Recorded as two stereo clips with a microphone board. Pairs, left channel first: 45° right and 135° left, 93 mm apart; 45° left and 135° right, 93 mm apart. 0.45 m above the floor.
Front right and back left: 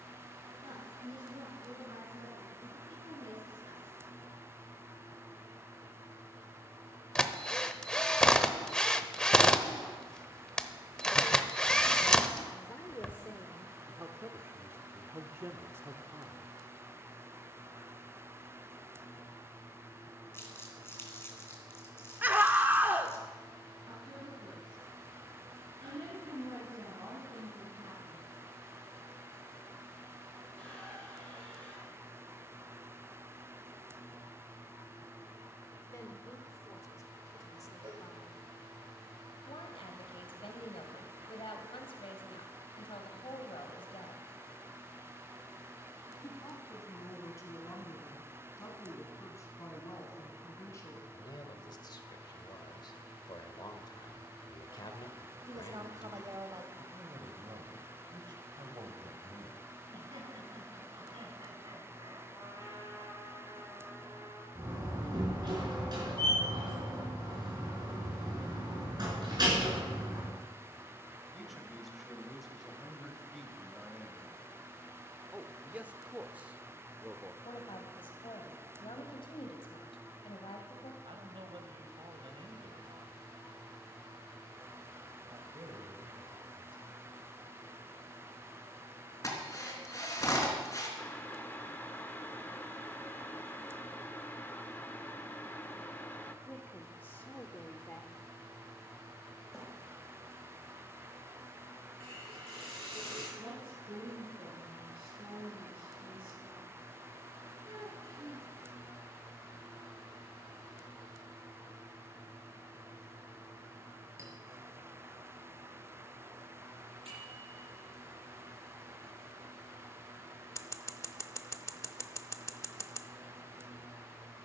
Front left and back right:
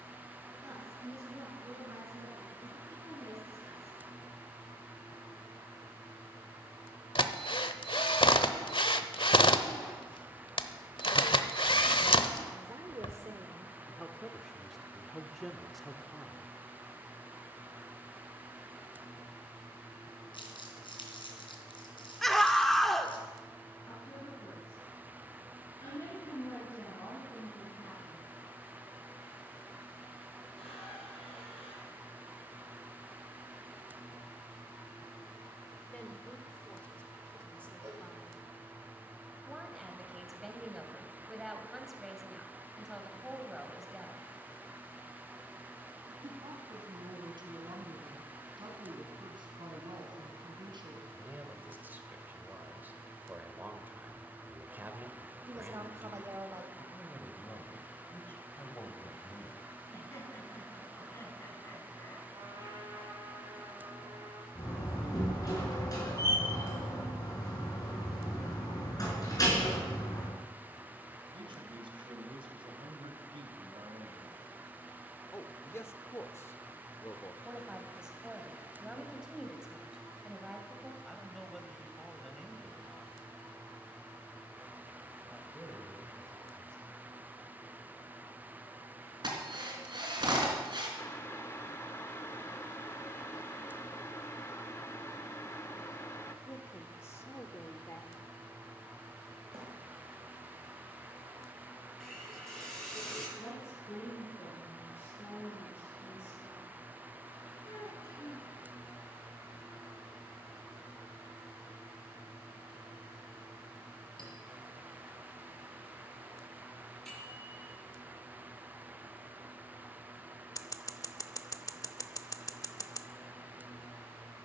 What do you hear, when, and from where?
0.6 s a woman speaking: 170° left, 7 m
7.2 s a drill: 35° left, 0.9 m
12.5 s a woman speaking: 100° right, 1.1 m
13.9 s a man speaking: 135° left, 0.8 m
20.3 s crumpling: 20° left, 2.5 m
22.2 s a scream: 125° left, 0.7 m
23.9 s a woman speaking: 95° left, 5 m
30.6 s a squeak: 30° left, 4.5 m
35.9 s a woman speaking: 20° right, 1.6 m
37.8 s a cowbell: 165° left, 8 m
39.5 s a woman speaking: 45° right, 2.5 m
46.1 s a woman speaking: 100° right, 3.5 m
51.1 s a man speaking: 70° right, 1.6 m
55.5 s a woman speaking: 175° left, 2 m
56.8 s a man speaking: 110° left, 2 m
59.9 s laughter: 100° left, 4.5 m
62.3 s a trumpet: straight behind, 5 m
64.5 s a door slam: 95° left, 5.5 m
71.3 s a man speaking: 135° right, 2.5 m
75.3 s a man speaking: 75° left, 1.0 m
77.5 s a woman speaking: 55° right, 2.5 m
81.0 s a man speaking: 135° left, 2 m
85.3 s a man speaking: 125° left, 1.9 m
89.2 s a drill: 100° right, 3.5 m
91.0 s boiling: 10° left, 0.7 m
96.5 s a woman speaking: 10° left, 0.8 m
99.5 s a bird: 140° right, 9 m
102.0 s a hiss: 130° left, 10 m
103.4 s a woman speaking: 110° left, 7 m
107.7 s a child speaking: 90° left, 3 m
114.2 s a clink: 75° left, 4.5 m
117.0 s a bicycle bell: 130° left, 9 m
120.5 s scissors: 5° left, 0.6 m